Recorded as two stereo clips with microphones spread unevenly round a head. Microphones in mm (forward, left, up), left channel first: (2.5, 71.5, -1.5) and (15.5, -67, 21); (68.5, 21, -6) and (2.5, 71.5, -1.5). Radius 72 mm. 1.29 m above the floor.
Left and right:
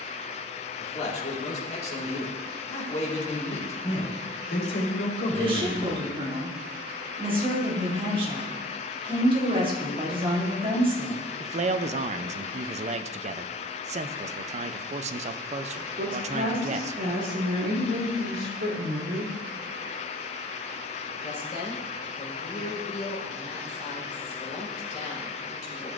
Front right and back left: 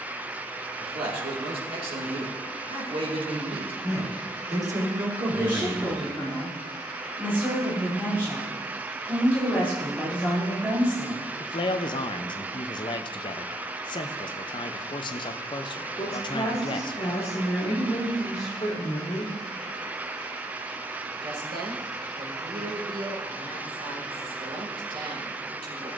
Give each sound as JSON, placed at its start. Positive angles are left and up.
{"t": 0.8, "sound": "a man speaking", "azimuth_deg": 140, "distance_m": 1.9}
{"t": 3.8, "sound": "a man speaking", "azimuth_deg": 105, "distance_m": 3.5}
{"t": 5.3, "sound": "a woman speaking", "azimuth_deg": -140, "distance_m": 2.5}
{"t": 11.4, "sound": "a man speaking", "azimuth_deg": -45, "distance_m": 0.5}
{"t": 16.0, "sound": "a woman speaking", "azimuth_deg": -75, "distance_m": 2.5}
{"t": 21.2, "sound": "a woman speaking", "azimuth_deg": 145, "distance_m": 4.0}